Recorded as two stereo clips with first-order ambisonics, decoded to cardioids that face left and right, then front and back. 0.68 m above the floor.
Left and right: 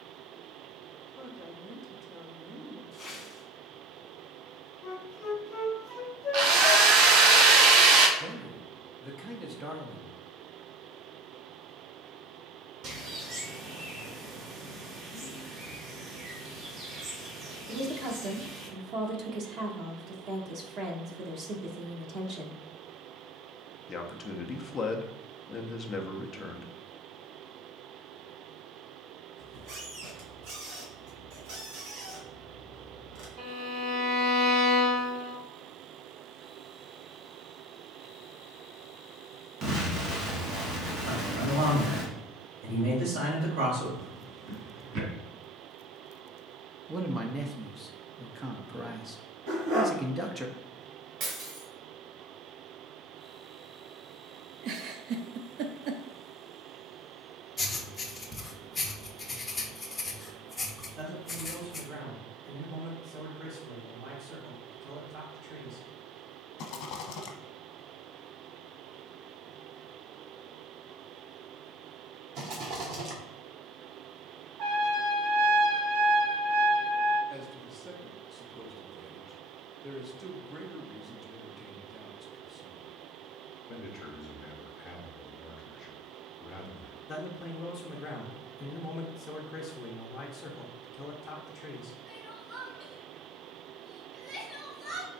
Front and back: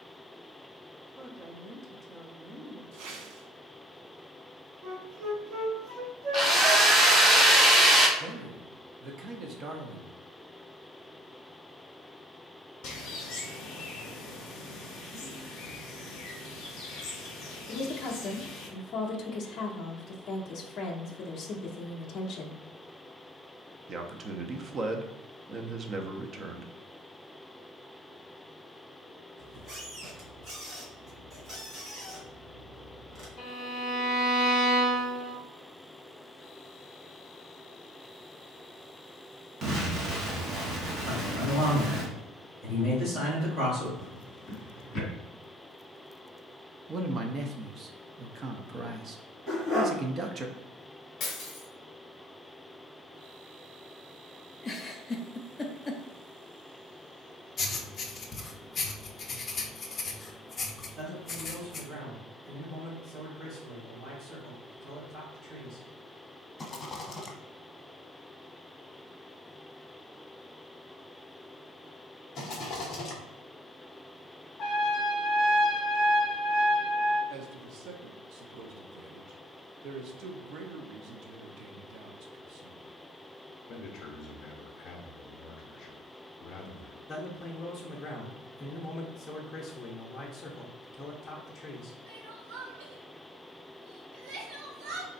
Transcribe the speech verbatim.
What do I need to tell you? Henry, the kindest darling. It was the custom, and Father took his hat off to thank his friends for their sympathy and attention. The opportunity fled and has never returned. Run along there. And he made the sign of the cross. One of my nephews, O'Connor Price, he's a conductor. There is still greater reason to entertain doubts concerning expenditure is a matter of habit and architecture, rather than let the plane rose from the ground, and in a moment soared gracefully in a wide circle until it topped the trees. They don't love me. They don't love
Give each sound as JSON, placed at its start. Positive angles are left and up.
{"t": 1.1, "sound": "a woman speaking", "azimuth_deg": -140, "distance_m": 1.0}
{"t": 2.9, "sound": "a whoosh", "azimuth_deg": 175, "distance_m": 1.2}
{"t": 4.8, "sound": "a flute", "azimuth_deg": 135, "distance_m": 0.8}
{"t": 6.3, "sound": "a drill", "azimuth_deg": -100, "distance_m": 0.9}
{"t": 8.2, "sound": "a man speaking", "azimuth_deg": -160, "distance_m": 0.9}
{"t": 12.8, "sound": "a bird", "azimuth_deg": -45, "distance_m": 1.9}
{"t": 17.7, "sound": "a woman speaking", "azimuth_deg": -50, "distance_m": 1.0}
{"t": 23.9, "sound": "a man speaking", "azimuth_deg": 135, "distance_m": 0.5}
{"t": 29.4, "sound": "a squeak", "azimuth_deg": -110, "distance_m": 2.0}
{"t": 33.4, "sound": "a violin", "azimuth_deg": -85, "distance_m": 2.5}
{"t": 39.6, "sound": "an explosion", "azimuth_deg": -120, "distance_m": 1.2}
{"t": 41.1, "sound": "a man speaking", "azimuth_deg": -90, "distance_m": 2.5}
{"t": 44.0, "sound": "a drawer", "azimuth_deg": -75, "distance_m": 2.5}
{"t": 46.9, "sound": "a man speaking", "azimuth_deg": -150, "distance_m": 0.5}
{"t": 49.5, "sound": "a dog barking", "azimuth_deg": -95, "distance_m": 2.5}
{"t": 51.2, "sound": "breaking glass", "azimuth_deg": -55, "distance_m": 2.0}
{"t": 54.6, "sound": "a giggle", "azimuth_deg": -75, "distance_m": 0.5}
{"t": 57.6, "sound": "writing", "azimuth_deg": 25, "distance_m": 0.7}
{"t": 61.0, "sound": "a man speaking", "azimuth_deg": -125, "distance_m": 2.5}
{"t": 66.6, "sound": "a rattle", "azimuth_deg": 75, "distance_m": 0.9}
{"t": 72.3, "sound": "a rattle", "azimuth_deg": -60, "distance_m": 1.6}
{"t": 74.6, "sound": "a trumpet", "azimuth_deg": -65, "distance_m": 1.1}
{"t": 77.3, "sound": "a man speaking", "azimuth_deg": -170, "distance_m": 0.8}
{"t": 83.7, "sound": "a man speaking", "azimuth_deg": 35, "distance_m": 0.7}
{"t": 87.1, "sound": "a man speaking", "azimuth_deg": 45, "distance_m": 0.7}
{"t": 92.1, "sound": "crying", "azimuth_deg": -160, "distance_m": 1.5}